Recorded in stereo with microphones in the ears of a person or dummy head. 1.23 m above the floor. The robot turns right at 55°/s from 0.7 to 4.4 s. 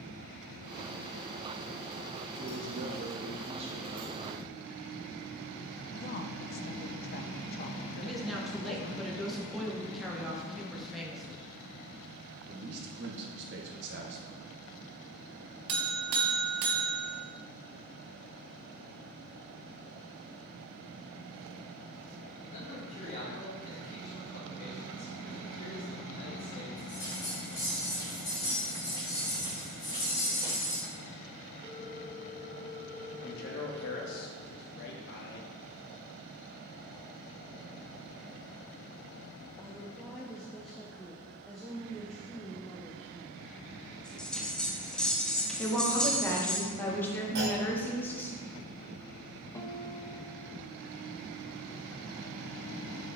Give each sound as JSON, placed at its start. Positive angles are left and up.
{"t": 2.4, "sound": "a man speaking", "azimuth_deg": -95, "distance_m": 0.9}
{"t": 5.9, "sound": "a woman speaking", "side_deg": 45, "distance_m": 0.6}
{"t": 8.0, "sound": "a woman speaking", "side_deg": 5, "distance_m": 1.1}
{"t": 12.5, "sound": "a man speaking", "side_deg": -55, "distance_m": 1.1}
{"t": 15.7, "sound": "a buzzer", "side_deg": -55, "distance_m": 0.8}
{"t": 22.4, "sound": "a man speaking", "side_deg": 35, "distance_m": 2.5}
{"t": 26.8, "sound": "a bell", "side_deg": 15, "distance_m": 3.0}
{"t": 31.6, "sound": "a ringtone", "side_deg": 15, "distance_m": 2.0}
{"t": 33.2, "sound": "a man speaking", "side_deg": 65, "distance_m": 1.6}
{"t": 39.6, "sound": "a woman speaking", "side_deg": 0, "distance_m": 0.7}
{"t": 44.0, "sound": "a bell", "side_deg": 0, "distance_m": 0.6}
{"t": 45.6, "sound": "a woman speaking", "side_deg": 15, "distance_m": 1.4}
{"t": 47.4, "sound": "a clunk", "side_deg": -60, "distance_m": 1.9}
{"t": 49.5, "sound": "a guitar", "side_deg": 10, "distance_m": 0.7}